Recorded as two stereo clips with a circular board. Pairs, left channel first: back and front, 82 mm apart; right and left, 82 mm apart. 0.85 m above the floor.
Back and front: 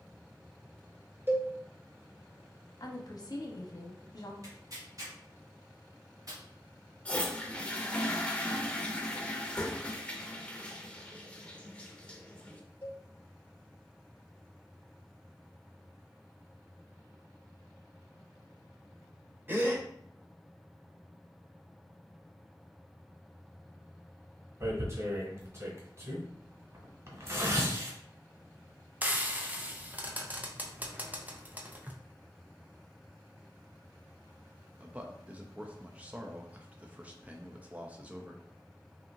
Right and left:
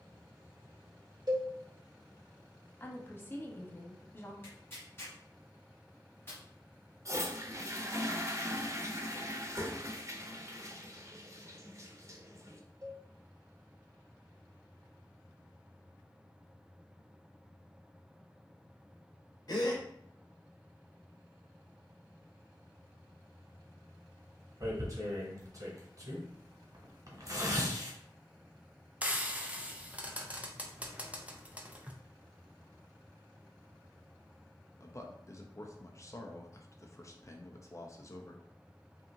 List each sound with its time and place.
1.3 s a cowbell: 60° left, 0.9 m
2.8 s a woman speaking: 150° right, 0.9 m
4.4 s tearing paper: 35° right, 1.8 m
7.0 s a toilet flushing: 115° left, 0.6 m
12.8 s a cowbell: 120° left, 1.3 m
19.5 s a gasp: 60° right, 0.9 m
24.6 s tearing paper: 50° left, 1.4 m
29.0 s frying: 40° left, 0.6 m
34.8 s a man speaking: 65° right, 0.7 m